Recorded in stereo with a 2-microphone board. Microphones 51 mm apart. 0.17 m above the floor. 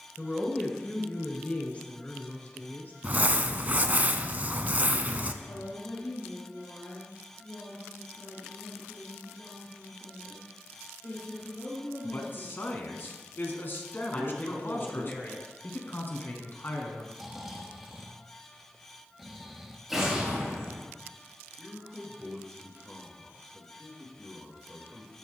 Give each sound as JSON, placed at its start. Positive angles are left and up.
{"t": 0.2, "sound": "a woman speaking", "side_deg": 5, "distance_m": 2.0}
{"t": 3.0, "sound": "crumpling", "side_deg": -35, "distance_m": 0.5}
{"t": 5.4, "sound": "a woman speaking", "side_deg": 35, "distance_m": 3.5}
{"t": 12.0, "sound": "a man speaking", "side_deg": 40, "distance_m": 1.5}
{"t": 14.1, "sound": "a man speaking", "side_deg": 30, "distance_m": 1.5}
{"t": 15.6, "sound": "a man speaking", "side_deg": 40, "distance_m": 1.6}
{"t": 17.1, "sound": "snoring", "side_deg": -5, "distance_m": 1.2}
{"t": 19.9, "sound": "an explosion", "side_deg": 0, "distance_m": 4.5}
{"t": 21.6, "sound": "a man speaking", "side_deg": 10, "distance_m": 3.5}